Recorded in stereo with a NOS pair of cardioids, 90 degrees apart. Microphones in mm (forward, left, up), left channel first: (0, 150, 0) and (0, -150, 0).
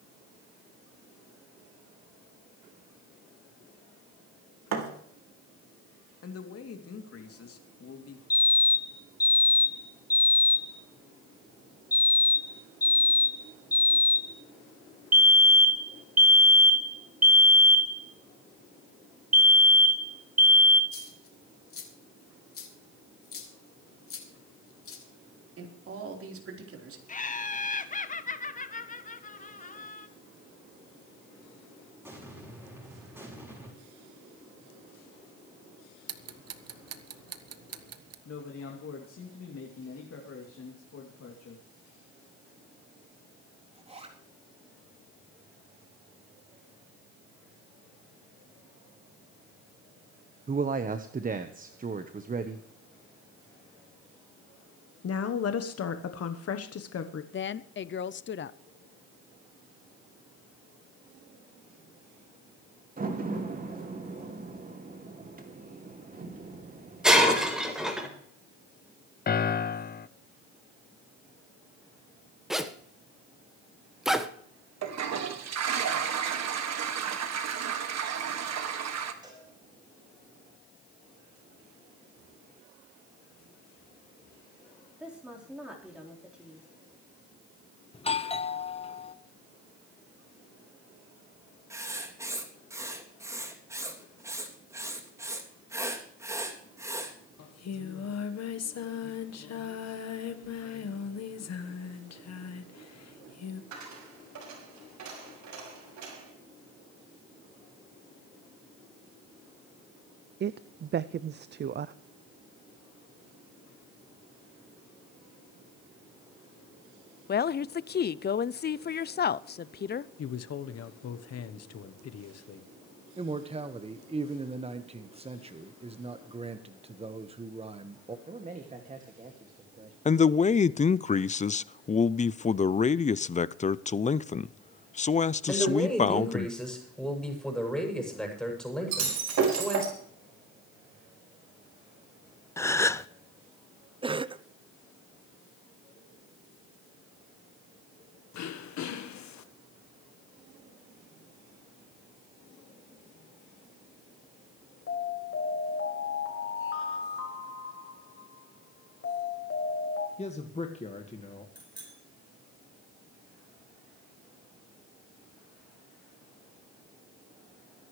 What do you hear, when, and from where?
4.7 s a thud: 65° right, 3.5 m
6.2 s a man speaking: 50° left, 3 m
8.3 s a fire alarm: 10° left, 4 m
15.1 s a fire alarm: 30° right, 2.5 m
20.9 s a dropped coin: 50° left, 4 m
25.6 s a man speaking: 50° right, 4.5 m
27.1 s laughter: 25° left, 1.5 m
32.0 s an explosion: 10° right, 7 m
36.1 s ticking: 55° right, 1.5 m
38.2 s a man speaking: 50° left, 3 m
43.8 s a zipper: 20° right, 3.5 m
50.5 s a woman speaking: 25° right, 1.2 m
55.0 s a woman speaking: 50° left, 1.3 m
57.3 s a woman speaking: 40° left, 0.7 m
63.0 s a door slam: 30° right, 3 m
67.0 s breaking glass: straight ahead, 4 m
69.3 s a piano: 30° left, 0.6 m
72.5 s a zipper: straight ahead, 1.5 m
74.8 s a toilet flushing: 65° right, 2 m
79.2 s a cowbell: 15° right, 8.5 m
85.0 s a woman speaking: 5° right, 4.5 m
87.9 s a doorbell: 20° left, 1.2 m
91.7 s writing: 10° right, 3 m
97.4 s singing: 60° left, 1.5 m
103.7 s a dropped coin: 70° right, 6 m
110.4 s a woman speaking: 35° right, 0.5 m
117.3 s a woman speaking: 35° left, 0.6 m
120.2 s a man speaking: 55° left, 1.2 m
123.2 s a man speaking: 20° right, 1.4 m
128.3 s a man speaking: 25° right, 2.5 m
130.1 s a man speaking: 25° left, 0.6 m
135.5 s a man speaking: straight ahead, 7.5 m
138.9 s breaking glass: 65° right, 5.5 m
142.6 s a gasp: 10° left, 0.6 m
144.0 s a cough: 20° right, 0.8 m
148.3 s throat clearing: 65° left, 1.6 m
154.9 s an alarm: 50° left, 5.5 m
160.2 s a man speaking: 20° left, 1.9 m
161.6 s a bicycle bell: 15° right, 7.5 m